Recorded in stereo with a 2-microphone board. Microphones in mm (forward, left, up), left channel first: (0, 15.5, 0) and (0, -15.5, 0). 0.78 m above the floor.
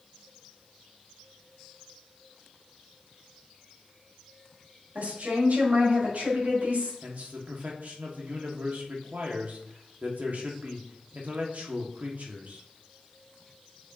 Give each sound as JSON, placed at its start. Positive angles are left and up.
{"t": 5.0, "sound": "a woman speaking", "side_deg": -80, "distance_m": 3.0}
{"t": 7.0, "sound": "a man speaking", "side_deg": -70, "distance_m": 1.3}